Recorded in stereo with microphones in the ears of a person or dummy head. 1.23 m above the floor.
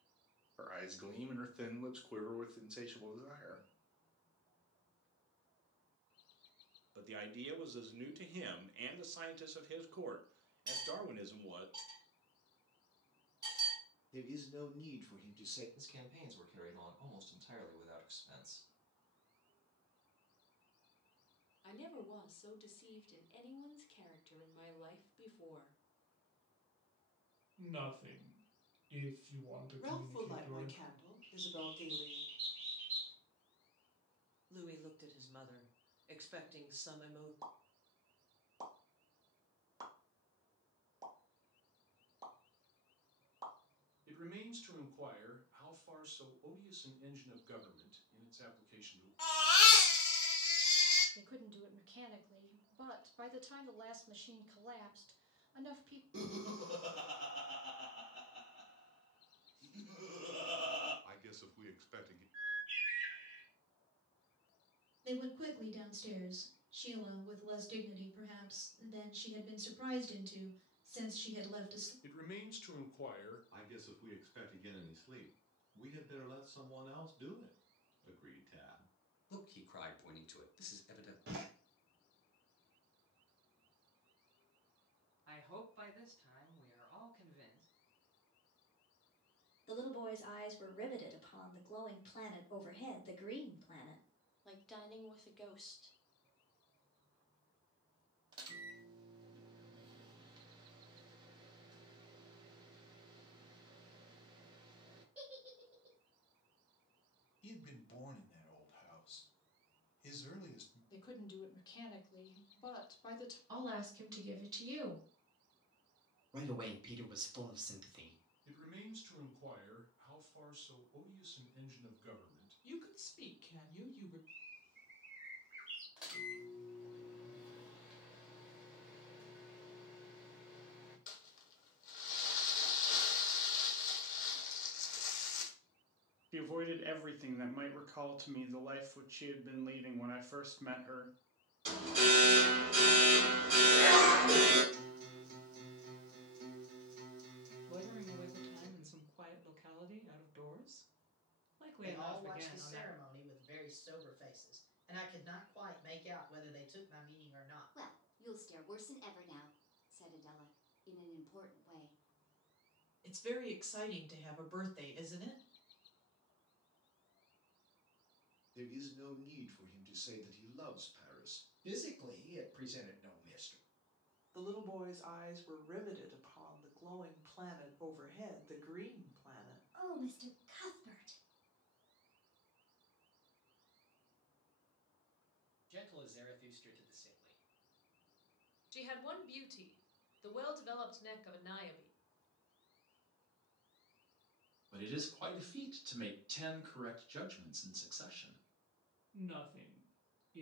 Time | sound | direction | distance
0.6 | a man speaking | 5° right (ahead or behind) | 0.5 m
7.0 | a man speaking | 65° right (ahead or behind) | 0.5 m
10.7 | cutlery clinking | 25° right (ahead or behind) | 1.2 m
14.1 | a man speaking | 20° left (ahead or behind) | 1.0 m
15.8 | a man speaking | 65° right (ahead or behind) | 1.4 m
21.6 | a woman speaking | 30° left (ahead or behind) | 0.7 m
27.6 | a woman speaking | 30° right (ahead or behind) | 1.3 m
29.8 | a woman speaking | 35° left (ahead or behind) | 0.8 m
31.2 | a bird | 35° right (ahead or behind) | 1.3 m
34.5 | a woman speaking | 15° right (ahead or behind) | 0.7 m
37.4 | a pop | 20° right (ahead or behind) | 0.5 m
44.1 | a man speaking | 55° right (ahead or behind) | 0.9 m
49.2 | a baby crying | 25° left (ahead or behind) | 0.9 m
51.1 | a woman speaking | 60° right (ahead or behind) | 0.7 m
56.1 | laughter | 40° right (ahead or behind) | 0.9 m
61.0 | a man speaking | 65° right (ahead or behind) | 0.5 m
62.3 | a bird | 75° right (ahead or behind) | 0.9 m
65.0 | a woman speaking | 35° right (ahead or behind) | 1.2 m
72.0 | a man speaking | 45° left (ahead or behind) | 0.5 m
73.5 | a man speaking | 70° right (ahead or behind) | 1.2 m
79.3 | a man speaking | 60° left (ahead or behind) | 0.7 m
81.3 | a door slam | 65° right (ahead or behind) | 0.8 m
85.3 | a man speaking | 70° right (ahead or behind) | 1.3 m
89.7 | a woman speaking | 35° left (ahead or behind) | 0.9 m
94.5 | a woman speaking | 5° left (ahead or behind) | 0.6 m
98.3 | a microwave | 25° right (ahead or behind) | 0.5 m
105.2 | a giggle | 10° right (ahead or behind) | 0.8 m
107.4 | a man speaking | 35° left (ahead or behind) | 1.1 m
110.9 | a woman speaking | 25° left (ahead or behind) | 0.7 m
113.5 | a woman speaking | 25° right (ahead or behind) | 1.5 m
116.3 | a man speaking | 25° right (ahead or behind) | 0.8 m
118.5 | a man speaking | 70° right (ahead or behind) | 1.3 m
122.6 | a woman speaking | 45° left (ahead or behind) | 1.1 m
124.3 | a bird | 40° right (ahead or behind) | 1.2 m
126.0 | a microwave | centre (ahead or behind) | 0.9 m
131.1 | crumpling | 45° left (ahead or behind) | 0.6 m
136.3 | a man speaking | 15° right (ahead or behind) | 0.5 m
141.7 | an alarm | 30° right (ahead or behind) | 1.7 m
144.7 | a guitar | 50° right (ahead or behind) | 0.6 m
147.7 | a woman speaking | 30° right (ahead or behind) | 0.5 m
151.8 | a man speaking | 20° right (ahead or behind) | 1.3 m
157.8 | a woman speaking | 20° left (ahead or behind) | 0.6 m
163.0 | a woman speaking | 10° right (ahead or behind) | 1.1 m
168.6 | a man speaking | 20° right (ahead or behind) | 0.9 m
171.6 | a man speaking | 85° right | 1.2 m
174.3 | a woman speaking | 10° right (ahead or behind) | 0.7 m
179.7 | a woman speaking | 65° right (ahead or behind) | 1.4 m
185.7 | a man speaking | 60° right (ahead or behind) | 1.4 m
188.7 | a woman speaking | 55° left (ahead or behind) | 0.7 m
194.7 | a man speaking | 30° right (ahead or behind) | 1.5 m
199.1 | a woman speaking | 60° right (ahead or behind) | 1.4 m